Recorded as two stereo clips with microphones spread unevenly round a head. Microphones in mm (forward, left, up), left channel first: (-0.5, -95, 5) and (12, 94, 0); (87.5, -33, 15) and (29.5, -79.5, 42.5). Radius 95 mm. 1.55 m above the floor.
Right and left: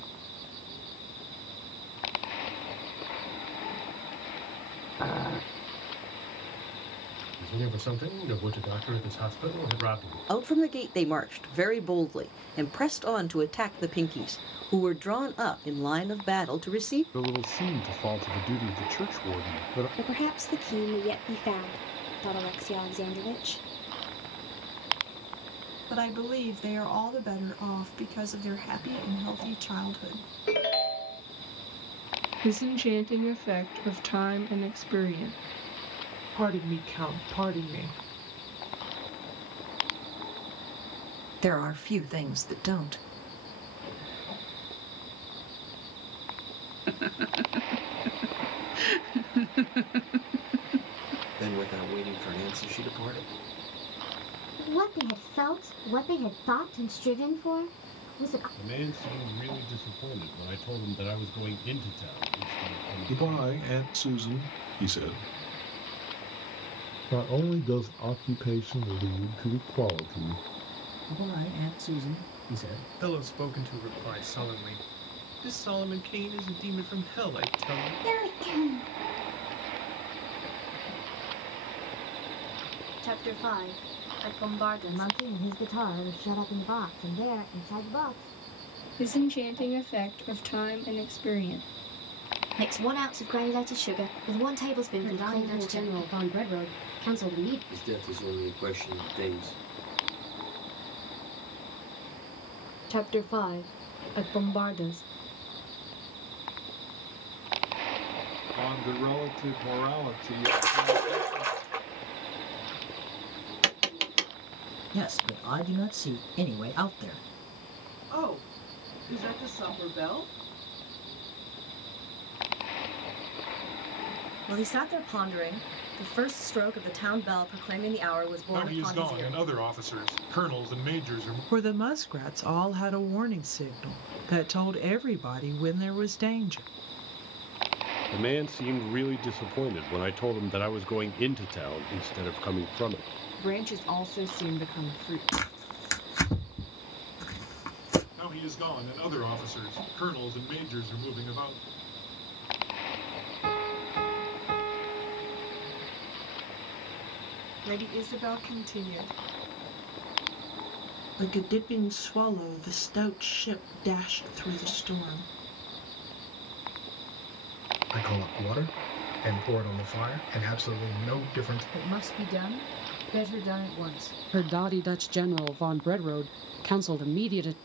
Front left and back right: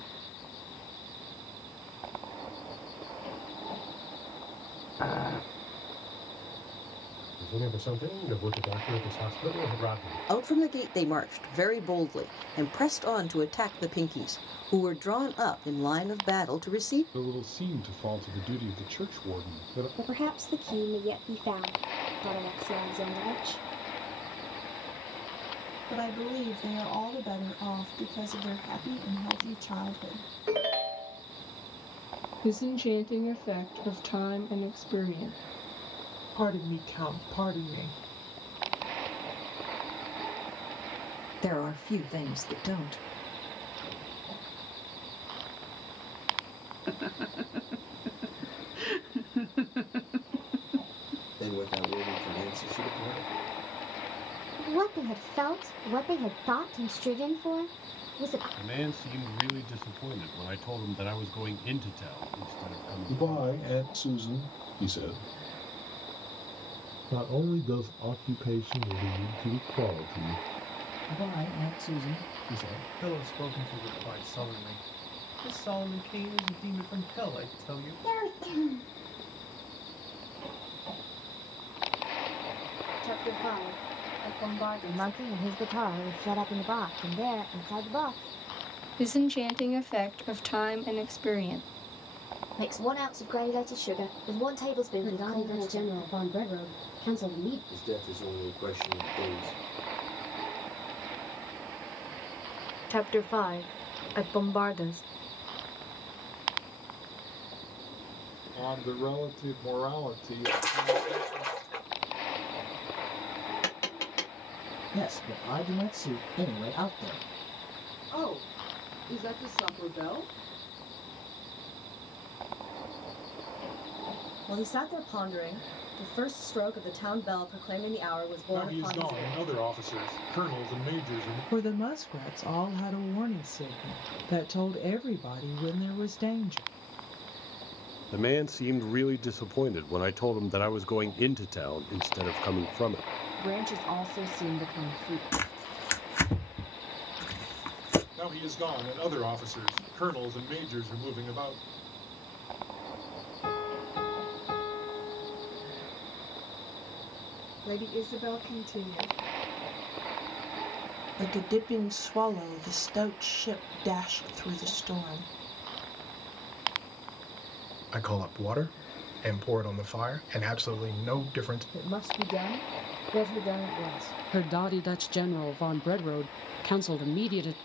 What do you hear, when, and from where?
5.0 s boiling: 25° right, 0.6 m
7.4 s a man speaking: 80° left, 2.5 m
10.3 s a woman speaking: 5° right, 1.0 m
17.1 s a man speaking: 170° right, 0.6 m
20.0 s a woman speaking: 150° right, 0.8 m
25.9 s a woman speaking: 95° left, 2 m
30.5 s a ringtone: 125° right, 1.2 m
32.4 s a woman speaking: 65° left, 1.0 m
36.4 s a woman speaking: 10° left, 1.2 m
41.4 s a woman speaking: 80° left, 1.5 m
46.9 s laughter: 130° left, 0.7 m
51.4 s a man speaking: 85° left, 2 m
54.6 s a woman speaking: 105° right, 0.9 m
58.6 s a man speaking: 50° right, 1.4 m
63.1 s a man speaking: 75° left, 1.6 m
67.1 s a man speaking: 165° right, 0.8 m
71.1 s a man speaking: 55° left, 3 m
73.0 s a man speaking: 110° left, 1.3 m
78.0 s a child speaking: 110° left, 1.1 m
83.0 s a woman speaking: 70° left, 2.5 m
84.9 s a woman speaking: 75° right, 0.7 m
89.0 s a woman speaking: 45° right, 1.3 m
92.6 s a woman speaking: 85° left, 2.5 m
95.0 s a woman speaking: 80° left, 1.1 m
97.7 s a man speaking: 60° left, 1.9 m
102.9 s a woman speaking: 30° right, 1.1 m
108.5 s a man speaking: 60° left, 2 m
110.5 s a splash: 155° left, 1.3 m
113.6 s tapping: 120° left, 1.0 m
114.9 s a man speaking: 95° left, 2.5 m
118.1 s a woman speaking: 70° left, 2 m
124.5 s a woman speaking: 65° left, 1.4 m
128.5 s a man speaking: 95° left, 1.5 m
131.5 s a woman speaking: 85° left, 0.8 m
138.1 s a man speaking: 10° right, 0.5 m
143.4 s a woman speaking: 135° right, 1.1 m
145.3 s tearing paper: 30° right, 1.0 m
148.2 s a man speaking: 105° right, 1.7 m
153.4 s a piano: 50° left, 2.5 m
157.7 s a woman speaking: 95° left, 2 m
161.2 s a woman speaking: 110° right, 1.9 m
167.9 s a man speaking: 65° right, 1.4 m
171.7 s a woman speaking: 95° left, 1.7 m
174.3 s a woman speaking: 20° left, 0.6 m